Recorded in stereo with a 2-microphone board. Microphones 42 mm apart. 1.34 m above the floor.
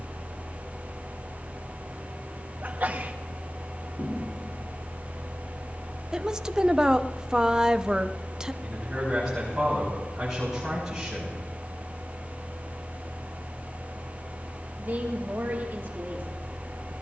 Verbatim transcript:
It must have been about five or ten. In the paragraphs that follow, I shall try to show. Vainglory is lazy.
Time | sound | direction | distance
2.6 | a sneeze | 40° right (ahead or behind) | 1.7 m
4.0 | a thud | 85° left | 8.5 m
6.1 | a woman speaking | 15° right (ahead or behind) | 0.6 m
8.6 | a man speaking | 10° right (ahead or behind) | 7 m
14.8 | a woman speaking | 45° right (ahead or behind) | 2 m